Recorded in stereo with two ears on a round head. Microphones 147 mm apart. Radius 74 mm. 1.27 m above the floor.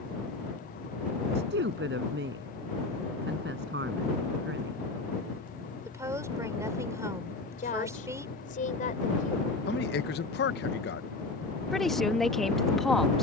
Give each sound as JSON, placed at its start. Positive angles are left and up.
{"t": 1.4, "sound": "a woman speaking", "side_deg": -70}
{"t": 5.8, "sound": "a woman speaking", "side_deg": -20}
{"t": 7.6, "sound": "a woman speaking", "side_deg": 55}
{"t": 9.7, "sound": "a man speaking", "side_deg": 70}
{"t": 11.7, "sound": "a woman speaking", "side_deg": 0}